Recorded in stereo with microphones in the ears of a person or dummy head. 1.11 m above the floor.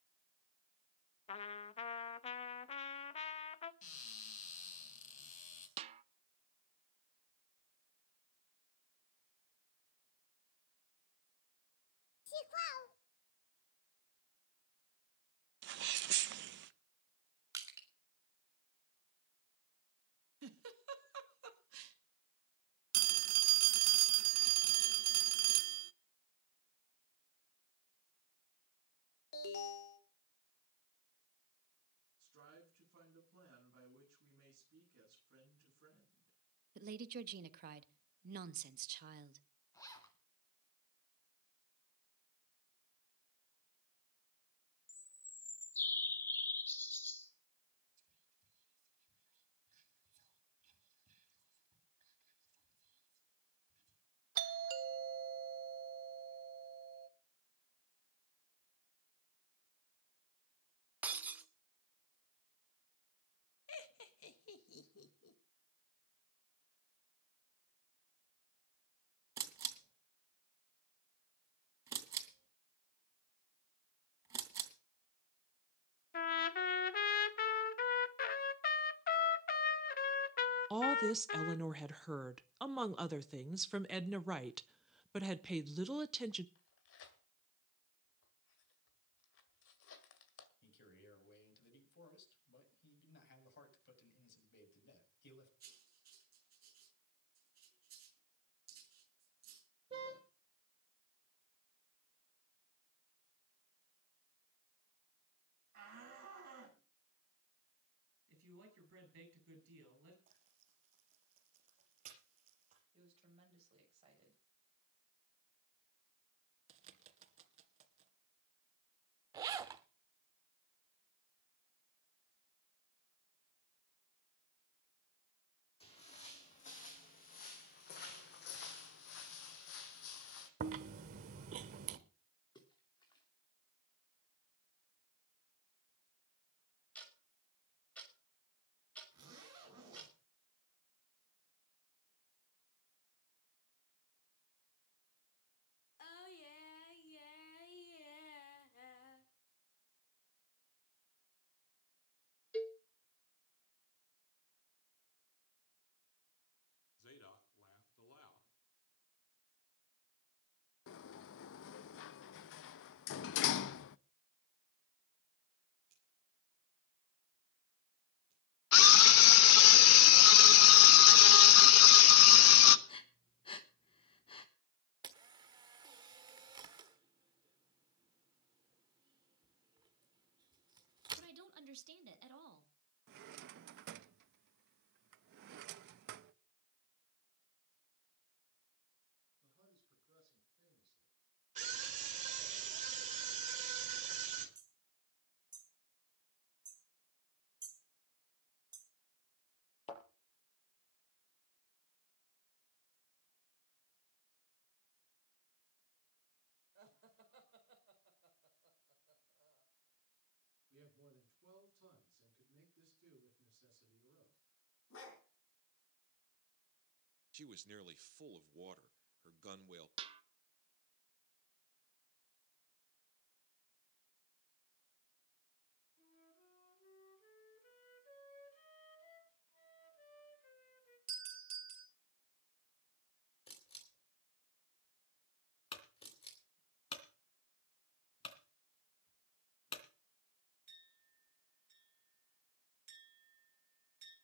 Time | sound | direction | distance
1.3 | a trumpet | 30° left (ahead or behind) | 0.6 m
3.8 | a cupboard door | 40° left (ahead or behind) | 4.5 m
5.8 | a snare drum | 30° right (ahead or behind) | 0.6 m
12.3 | a child speaking | 50° left (ahead or behind) | 0.7 m
15.6 | a sneeze | 55° right (ahead or behind) | 0.8 m
17.5 | crushing | 15° right (ahead or behind) | 2.5 m
20.4 | a giggle | 75° right (ahead or behind) | 2 m
22.9 | a phone ringing | 85° right | 0.6 m
29.3 | an alarm | 60° left (ahead or behind) | 3.5 m
32.2 | a man speaking | 55° right (ahead or behind) | 9.5 m
36.8 | a woman speaking | 50° right (ahead or behind) | 1.2 m
39.7 | a zipper | 20° left (ahead or behind) | 2 m
44.9 | a bird | 15° left (ahead or behind) | 0.9 m
48.0 | whispering | 40° right (ahead or behind) | 2.5 m
54.4 | a doorbell | 50° right (ahead or behind) | 2 m
61.0 | breaking glass | 10° right (ahead or behind) | 0.7 m
63.7 | laughter | 65° left (ahead or behind) | 1.6 m
69.4 | a camera shutter | 15° right (ahead or behind) | 3 m
76.1 | a trumpet | 40° left (ahead or behind) | 0.9 m
80.7 | a woman speaking | centre (ahead or behind) | 0.6 m
86.5 | tearing paper | 75° left (ahead or behind) | 2 m
90.6 | a man speaking | 60° left (ahead or behind) | 6 m
95.6 | writing | 45° right (ahead or behind) | 7 m
99.9 | a car horn | 30° right (ahead or behind) | 9.5 m
105.7 | a shout | 50° right (ahead or behind) | 9.5 m
108.3 | a man speaking | 65° right (ahead or behind) | 9 m
110.3 | frying | 40° right (ahead or behind) | 5 m
112.9 | a woman speaking | 30° right (ahead or behind) | 7 m
116.7 | a bird | 35° right (ahead or behind) | 2.5 m
119.3 | a zipper | 15° right (ahead or behind) | 0.8 m
125.8 | footsteps | 25° left (ahead or behind) | 3.5 m
130.6 | chewing | 45° right (ahead or behind) | 1.1 m
132.6 | a splash | 20° left (ahead or behind) | 2.5 m
136.9 | ticking | 5° left (ahead or behind) | 3 m
139.1 | a zipper | 20° right (ahead or behind) | 7.5 m
146.0 | singing | 50° left (ahead or behind) | 2 m
152.5 | a cowbell | 5° left (ahead or behind) | 1.0 m
157.0 | a man speaking | 75° left (ahead or behind) | 3 m
160.9 | a sliding door | 65° left (ahead or behind) | 0.5 m
165.9 | a finger snap | 30° right (ahead or behind) | 9.5 m
168.7 | a scream | 80° left | 1.4 m
172.9 | breathing | 25° left (ahead or behind) | 1.3 m
175.0 | a camera shutter | 20° right (ahead or behind) | 1.3 m
181.2 | a woman speaking | 80° right | 1.5 m
183.1 | a drawer | 50° right (ahead or behind) | 0.5 m
189.4 | a man speaking | 30° right (ahead or behind) | 10 m
191.6 | a scream | 40° right (ahead or behind) | 4.5 m
194.6 | hammering | 20° right (ahead or behind) | 1.2 m
199.9 | a thud | 35° left (ahead or behind) | 5 m
206.8 | laughter | 50° right (ahead or behind) | 4.5 m
210.7 | a man speaking | 60° right (ahead or behind) | 8.5 m
214.9 | a dog barking | 80° left | 5.5 m
217.3 | a man speaking | 40° right (ahead or behind) | 0.7 m
220.0 | a snare drum | 30° right (ahead or behind) | 1.3 m
226.0 | a flute | 40° left (ahead or behind) | 7 m
231.1 | a doorbell | 45° right (ahead or behind) | 5 m
233.5 | a camera shutter | 30° left (ahead or behind) | 3.5 m
235.7 | a clunk | 30° left (ahead or behind) | 3 m
240.7 | a clink | 55° right (ahead or behind) | 8.5 m